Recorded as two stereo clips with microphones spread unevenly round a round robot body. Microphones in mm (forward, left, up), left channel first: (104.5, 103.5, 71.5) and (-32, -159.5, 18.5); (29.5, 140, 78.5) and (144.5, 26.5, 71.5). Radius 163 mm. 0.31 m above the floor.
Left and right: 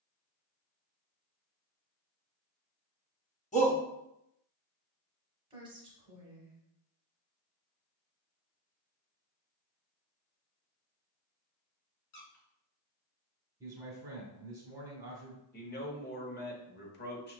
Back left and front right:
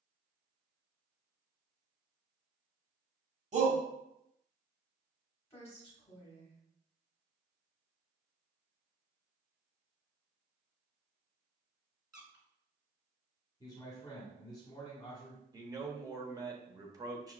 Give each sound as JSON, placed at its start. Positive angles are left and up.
{"t": 3.5, "sound": "a shout", "azimuth_deg": -5, "distance_m": 2.0}
{"t": 5.5, "sound": "a woman speaking", "azimuth_deg": -165, "distance_m": 1.3}
{"t": 12.1, "sound": "a squeak", "azimuth_deg": 25, "distance_m": 1.4}
{"t": 13.6, "sound": "a man speaking", "azimuth_deg": -175, "distance_m": 1.4}
{"t": 15.5, "sound": "a man speaking", "azimuth_deg": 10, "distance_m": 1.2}